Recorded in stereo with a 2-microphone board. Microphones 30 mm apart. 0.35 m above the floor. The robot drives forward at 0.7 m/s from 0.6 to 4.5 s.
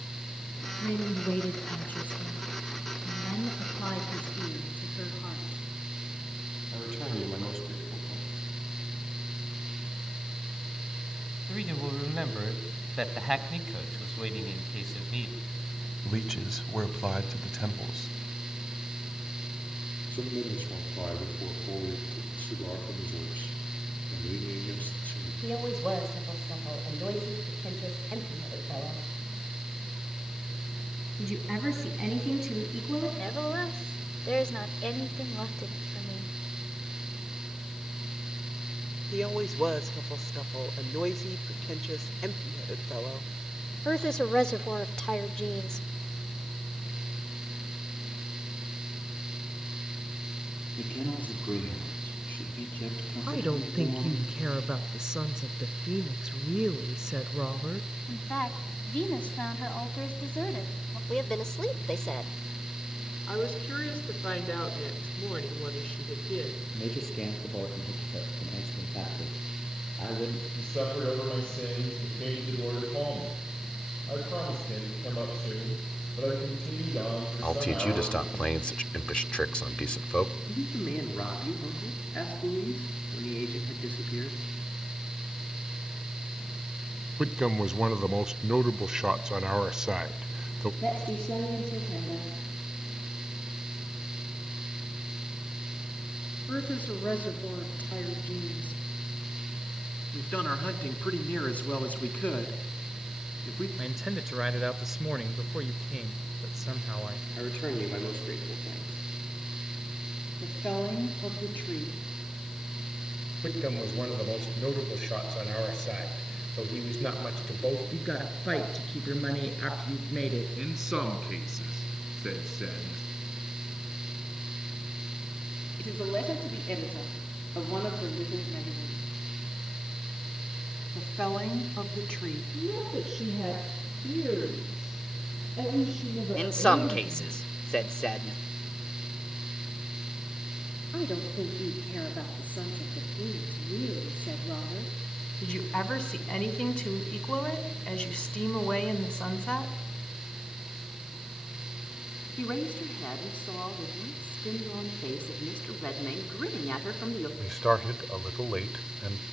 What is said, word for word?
Raymond waited anxiously, and then applied his ear to her heart. I return you my most grateful thanks. The reader will remember that the hackney coach was waiting in case of need. Leeches were applied to the temples. Some minutes went by before Foley took the cigar from his lips and leaning against the chimney. He always was simple, simple, a noisy, pretentious, empty-headed fellow. Did you ever see anything to equal it? Nevertheless, there is not anything left in it for me. He always was huffle-scuffle, a noisy, pretentious, empty-headed fellow. Earth is a reservoir of tired jeans. The kennels of greyhounds should be kept comfortably. I don't think you care about the Sons of the Phoenix, really, said Robert. In fact, Venus found her altars deserted. We have been asleep, they said. I was curious to find out next morning whether she had been. Major scanned the boyfriend looked at her and answered emphatically, I wouldn't. He suffered over my sins and came to the door to call me. I promised him to come up soon, but I continued on for I'll teach you to stop playing such impish tricks on decent folk. Didn't the man rob you, Uncle? Asked Louise, when the agent had disappeared. Whitcomb was one of the most notable shots on our side. The Let's be slowly until tender. Earth is a reservoir of tired jeans. We've done our hunting pretty near as well as we could. If we... I intended to write it out this morning before you came, but somehow I... I return you my most grateful thanks. The felling of the tree. Whitcomb was one of the most notable shots on our side, though he was not much to boast. You've got to fight to keep your money after you've made it. In some cases, said Sadness. It is a letter to the editor of one of the little magazines. The felling of the tree. Not that she had theories. At least she never... In some cases, said Sadness. I don't think you care about the Sons of the Phoenix, really, said Robert. Did you ever see anything to equal it as you steam away in the sunset? She raised her head and saw the white, skin-drawn face of Mister Redmayne grinning at her from the... We started a little late, and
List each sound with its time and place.
0.8 s a woman speaking: 70° left (ahead or behind), 4.5 m; by 5.6 s 65° left (ahead or behind), 5 m
6.7 s a man speaking: 10° left (ahead or behind), 8.5 m
11.5 s a man speaking: 5° right (ahead or behind), 1.9 m
16.1 s a man speaking: centre (ahead or behind), 1.6 m
20.1 s a man speaking: 60° left (ahead or behind), 7 m
25.4 s a woman speaking: 10° left (ahead or behind), 2.5 m
31.2 s a woman speaking: centre (ahead or behind), 6 m
33.2 s a woman speaking: 35° left (ahead or behind), 1.3 m
39.1 s a woman speaking: centre (ahead or behind), 0.8 m
43.9 s a woman speaking: 25° left (ahead or behind), 0.9 m
50.8 s a man speaking: 70° left (ahead or behind), 8 m
53.3 s a woman speaking: 15° right (ahead or behind), 1.5 m
58.1 s a woman speaking: 50° left (ahead or behind), 2.5 m
61.1 s a woman speaking: 20° left (ahead or behind), 1.0 m
63.3 s a woman speaking: 45° left (ahead or behind), 3.5 m
66.7 s a man speaking: 15° left (ahead or behind), 7.5 m
70.5 s a man speaking: 40° left (ahead or behind), 9.5 m
77.4 s a man speaking: 35° left (ahead or behind), 1.3 m
80.5 s a man speaking: 70° left (ahead or behind), 6.5 m
87.2 s a man speaking: 20° right (ahead or behind), 0.8 m
90.8 s a woman speaking: 50° left (ahead or behind), 8.5 m
96.5 s a woman speaking: 75° left (ahead or behind), 5.5 m
100.1 s a man speaking: 60° left (ahead or behind), 3.5 m
103.8 s a man speaking: 10° right (ahead or behind), 1.3 m
107.4 s a man speaking: 45° left (ahead or behind), 6.5 m
110.4 s a woman speaking: 70° left (ahead or behind), 7 m
113.4 s a man speaking: 15° left (ahead or behind), 5.5 m
117.9 s a woman speaking: 15° left (ahead or behind), 4.5 m
120.6 s a man speaking: 10° right (ahead or behind), 4 m
125.8 s a woman speaking: 60° left (ahead or behind), 8 m
130.9 s a woman speaking: 35° left (ahead or behind), 2.5 m
132.5 s a woman speaking: 5° right (ahead or behind), 7.5 m
136.4 s a man speaking: 30° left (ahead or behind), 1.1 m
140.9 s a woman speaking: 75° left (ahead or behind), 5.5 m
145.4 s a woman speaking: 35° left (ahead or behind), 2.5 m
152.4 s a woman speaking: 60° left (ahead or behind), 3.5 m
157.4 s a man speaking: 5° left (ahead or behind), 1.1 m